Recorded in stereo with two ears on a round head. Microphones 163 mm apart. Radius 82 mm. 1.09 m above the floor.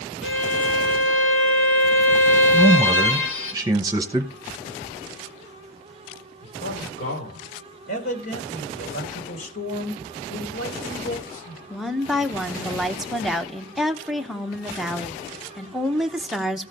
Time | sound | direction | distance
0.2 | a violin | 75° left (ahead or behind) | 2 m
2.5 | a man speaking | 20° right (ahead or behind) | 0.9 m
6.4 | a man speaking | 65° left (ahead or behind) | 3.5 m
7.9 | a man speaking | 80° left | 3.5 m
11.7 | a woman speaking | centre (ahead or behind) | 0.8 m